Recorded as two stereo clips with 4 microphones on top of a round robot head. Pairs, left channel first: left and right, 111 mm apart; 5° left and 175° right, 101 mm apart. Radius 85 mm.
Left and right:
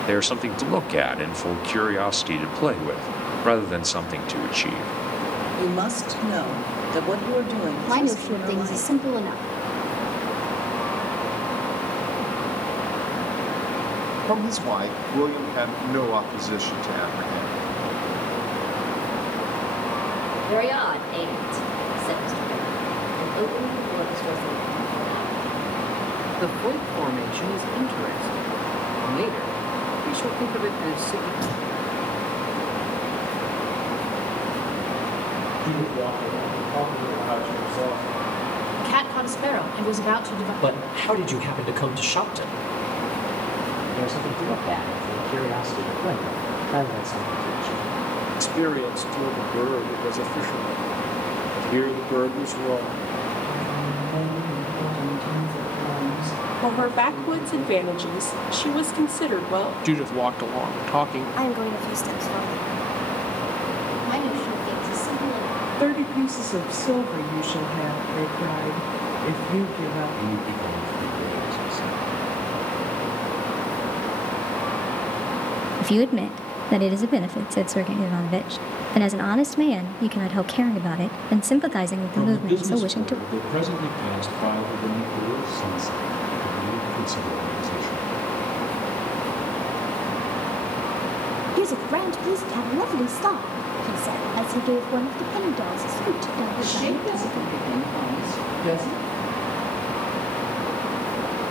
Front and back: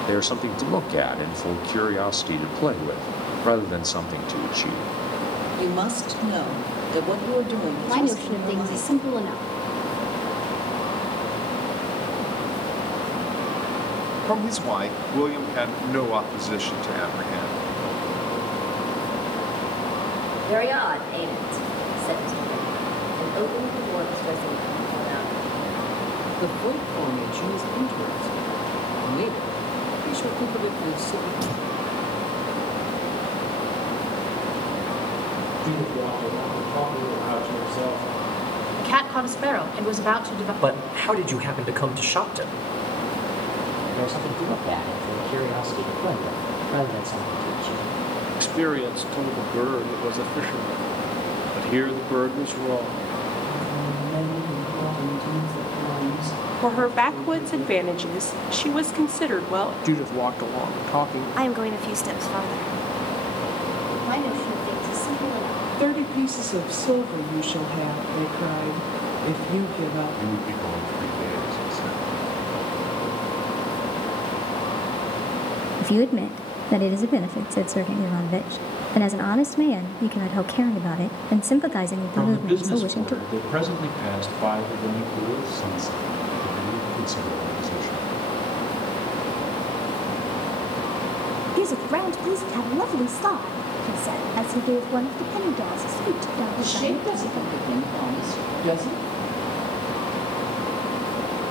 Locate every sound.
0.1 s a man speaking: 5° left, 0.8 m
5.6 s a woman speaking: 150° right, 1.8 m
7.9 s a woman speaking: 40° right, 1.2 m
14.3 s a man speaking: 85° right, 1.0 m
20.5 s a woman speaking: 120° left, 5 m
26.4 s a man speaking: 10° right, 1.1 m
31.4 s a thud: 150° left, 9 m
35.6 s a woman speaking: 140° left, 9 m
38.8 s a woman speaking: 105° left, 2.5 m
40.6 s a man speaking: 120° left, 2 m
44.0 s a man speaking: 175° left, 1.4 m
48.4 s a man speaking: 120° left, 1.2 m
53.4 s a woman speaking: 140° left, 9 m
56.6 s a woman speaking: 85° left, 1.3 m
59.9 s a woman speaking: 5° right, 0.6 m
61.4 s a woman speaking: 105° left, 0.7 m
64.0 s a woman speaking: 120° left, 4.5 m
65.8 s a woman speaking: 165° left, 2.5 m
70.2 s a man speaking: 85° right, 1.8 m
75.8 s a woman speaking: 5° left, 0.6 m
82.2 s a man speaking: 105° left, 4 m
85.1 s a man speaking: 50° left, 3.5 m
91.6 s a woman speaking: 125° right, 0.8 m
96.6 s a woman speaking: 145° left, 8.5 m